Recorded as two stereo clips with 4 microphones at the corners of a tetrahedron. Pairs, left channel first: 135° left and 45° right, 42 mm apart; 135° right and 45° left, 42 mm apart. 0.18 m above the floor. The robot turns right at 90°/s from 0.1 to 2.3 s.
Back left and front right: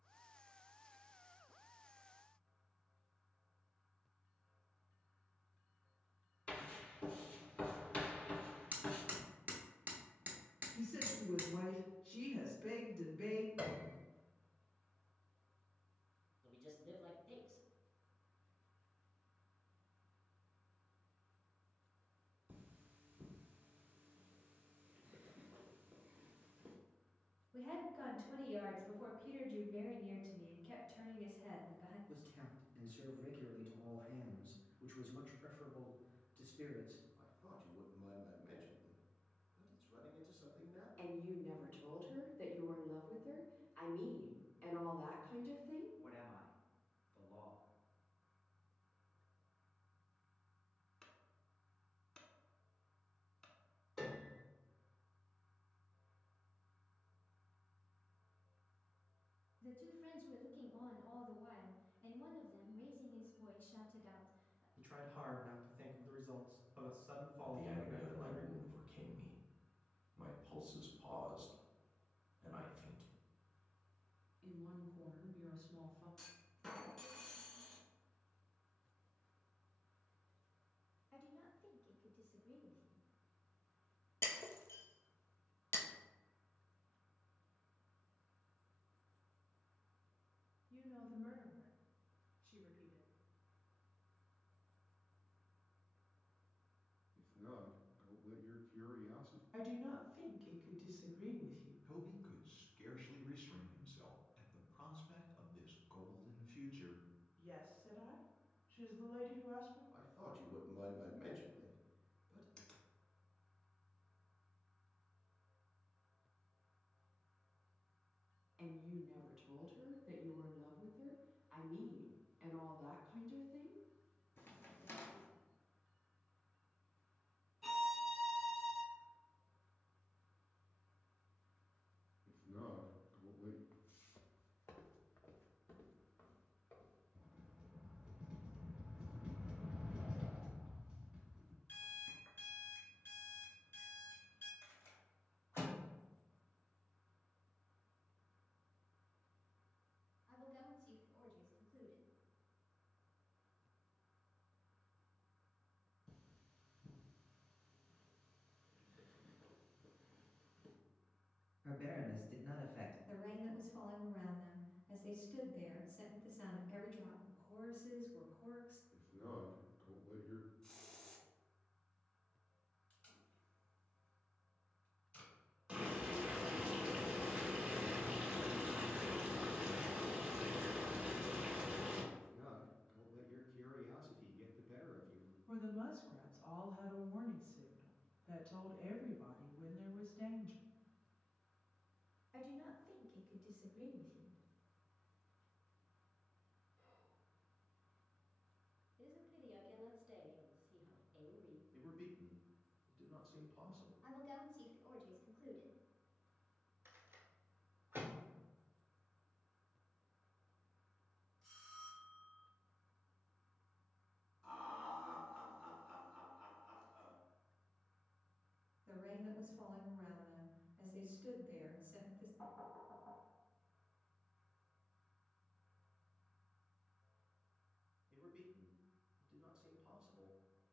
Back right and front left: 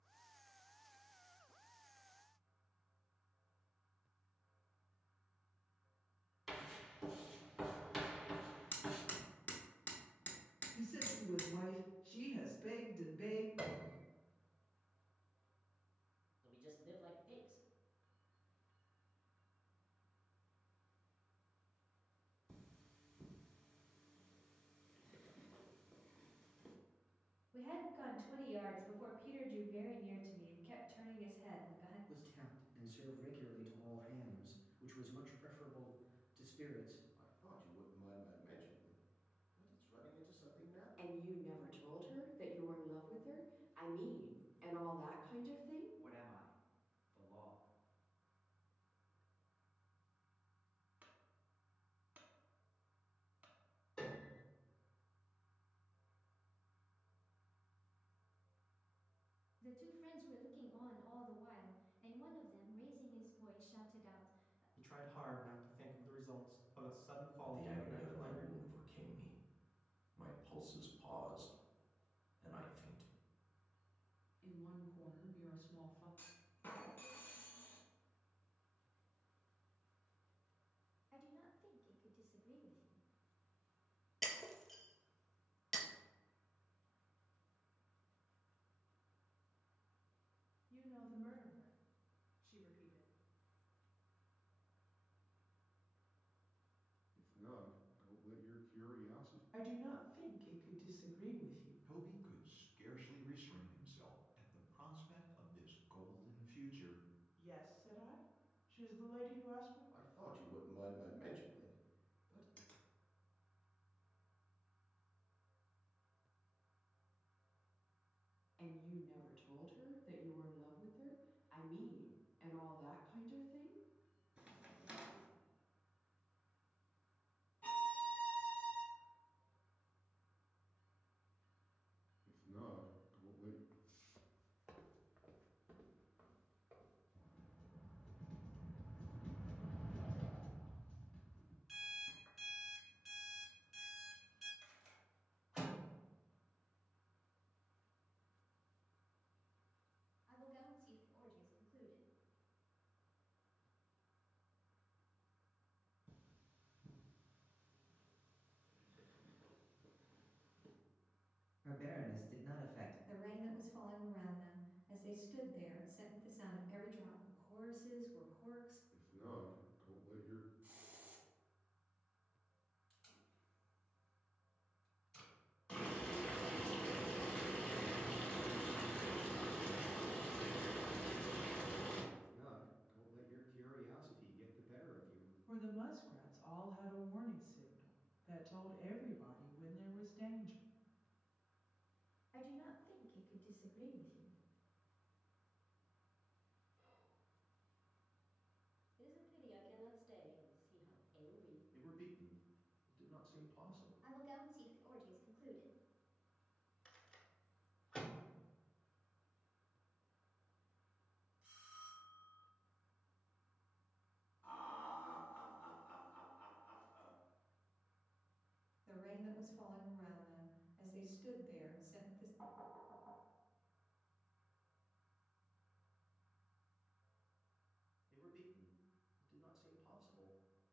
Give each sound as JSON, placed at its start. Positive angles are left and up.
{"t": 6.5, "sound": "writing", "azimuth_deg": 135, "distance_m": 1.3}
{"t": 8.7, "sound": "hammering", "azimuth_deg": -90, "distance_m": 0.7}
{"t": 10.8, "sound": "a woman speaking", "azimuth_deg": -170, "distance_m": 1.5}
{"t": 13.6, "sound": "a piano", "azimuth_deg": -5, "distance_m": 0.7}
{"t": 16.4, "sound": "a man speaking", "azimuth_deg": 70, "distance_m": 1.2}
{"t": 22.5, "sound": "cutlery clinking", "azimuth_deg": -70, "distance_m": 0.9}
{"t": 27.5, "sound": "a woman speaking", "azimuth_deg": 65, "distance_m": 1.3}
{"t": 32.1, "sound": "a man speaking", "azimuth_deg": 120, "distance_m": 1.9}
{"t": 37.2, "sound": "a man speaking", "azimuth_deg": -130, "distance_m": 1.4}
{"t": 41.0, "sound": "a woman speaking", "azimuth_deg": 120, "distance_m": 1.9}
{"t": 46.0, "sound": "a man speaking", "azimuth_deg": 110, "distance_m": 1.8}
{"t": 51.0, "sound": "a clunk", "azimuth_deg": 65, "distance_m": 0.6}
{"t": 54.0, "sound": "a piano", "azimuth_deg": -150, "distance_m": 1.2}
{"t": 59.6, "sound": "a woman speaking", "azimuth_deg": 155, "distance_m": 1.7}
{"t": 64.8, "sound": "a man speaking", "azimuth_deg": -80, "distance_m": 1.3}
{"t": 67.4, "sound": "a man speaking", "azimuth_deg": -40, "distance_m": 1.1}
{"t": 74.4, "sound": "a woman speaking", "azimuth_deg": -155, "distance_m": 1.7}
{"t": 76.2, "sound": "a clunk", "azimuth_deg": -145, "distance_m": 0.8}
{"t": 81.1, "sound": "a woman speaking", "azimuth_deg": 120, "distance_m": 1.5}
{"t": 84.2, "sound": "breaking glass", "azimuth_deg": 145, "distance_m": 0.5}
{"t": 90.7, "sound": "a woman speaking", "azimuth_deg": 170, "distance_m": 1.9}
{"t": 97.2, "sound": "a man speaking", "azimuth_deg": 170, "distance_m": 1.1}
{"t": 99.5, "sound": "a woman speaking", "azimuth_deg": 20, "distance_m": 1.3}
{"t": 101.8, "sound": "a man speaking", "azimuth_deg": 85, "distance_m": 1.2}
{"t": 107.4, "sound": "a woman speaking", "azimuth_deg": 140, "distance_m": 1.7}
{"t": 109.9, "sound": "a man speaking", "azimuth_deg": 20, "distance_m": 1.1}
{"t": 112.6, "sound": "a finger snap", "azimuth_deg": -165, "distance_m": 1.0}
{"t": 118.6, "sound": "a woman speaking", "azimuth_deg": -105, "distance_m": 1.2}
{"t": 124.4, "sound": "a crack", "azimuth_deg": 110, "distance_m": 0.7}
{"t": 127.6, "sound": "a violin", "azimuth_deg": -130, "distance_m": 0.6}
{"t": 132.2, "sound": "a man speaking", "azimuth_deg": 145, "distance_m": 1.4}
{"t": 133.7, "sound": "footsteps", "azimuth_deg": 175, "distance_m": 0.5}
{"t": 137.2, "sound": "a rattle", "azimuth_deg": -90, "distance_m": 1.2}
{"t": 141.7, "sound": "an alarm clock", "azimuth_deg": 135, "distance_m": 0.8}
{"t": 144.6, "sound": "a rattle", "azimuth_deg": 120, "distance_m": 1.9}
{"t": 150.3, "sound": "a woman speaking", "azimuth_deg": 160, "distance_m": 1.5}
{"t": 156.1, "sound": "cutlery clinking", "azimuth_deg": 65, "distance_m": 1.0}
{"t": 161.6, "sound": "a man speaking", "azimuth_deg": 165, "distance_m": 1.9}
{"t": 163.1, "sound": "a woman speaking", "azimuth_deg": 95, "distance_m": 1.5}
{"t": 167.2, "sound": "a woman speaking", "azimuth_deg": 115, "distance_m": 1.7}
{"t": 168.9, "sound": "a man speaking", "azimuth_deg": 125, "distance_m": 1.8}
{"t": 170.6, "sound": "a hiss", "azimuth_deg": 70, "distance_m": 0.6}
{"t": 172.9, "sound": "tape being pulled", "azimuth_deg": 155, "distance_m": 1.8}
{"t": 175.7, "sound": "boiling", "azimuth_deg": -90, "distance_m": 1.2}
{"t": 182.1, "sound": "a man speaking", "azimuth_deg": 40, "distance_m": 1.0}
{"t": 185.5, "sound": "a woman speaking", "azimuth_deg": 155, "distance_m": 1.1}
{"t": 192.3, "sound": "a woman speaking", "azimuth_deg": -145, "distance_m": 1.3}
{"t": 196.8, "sound": "whispering", "azimuth_deg": 95, "distance_m": 1.8}
{"t": 199.0, "sound": "a woman speaking", "azimuth_deg": -15, "distance_m": 1.1}
{"t": 201.7, "sound": "a man speaking", "azimuth_deg": -150, "distance_m": 1.7}
{"t": 204.0, "sound": "a woman speaking", "azimuth_deg": 105, "distance_m": 1.1}
{"t": 206.8, "sound": "a rattle", "azimuth_deg": -60, "distance_m": 0.8}
{"t": 211.4, "sound": "a bell", "azimuth_deg": 65, "distance_m": 1.6}
{"t": 214.4, "sound": "laughter", "azimuth_deg": -150, "distance_m": 1.7}
{"t": 218.9, "sound": "a woman speaking", "azimuth_deg": -35, "distance_m": 1.2}
{"t": 222.4, "sound": "knocking", "azimuth_deg": 120, "distance_m": 1.1}
{"t": 228.1, "sound": "a man speaking", "azimuth_deg": -20, "distance_m": 1.0}